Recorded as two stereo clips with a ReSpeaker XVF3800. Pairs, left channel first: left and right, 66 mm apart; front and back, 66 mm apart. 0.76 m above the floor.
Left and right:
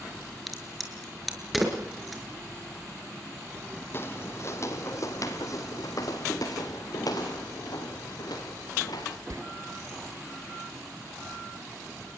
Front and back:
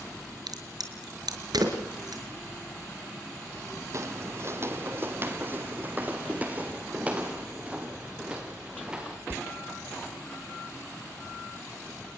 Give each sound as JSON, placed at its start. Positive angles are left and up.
{"t": 0.5, "sound": "a crack", "azimuth_deg": 180, "distance_m": 4.5}
{"t": 3.9, "sound": "footsteps", "azimuth_deg": 140, "distance_m": 2.0}
{"t": 9.3, "sound": "a door slam", "azimuth_deg": -125, "distance_m": 0.8}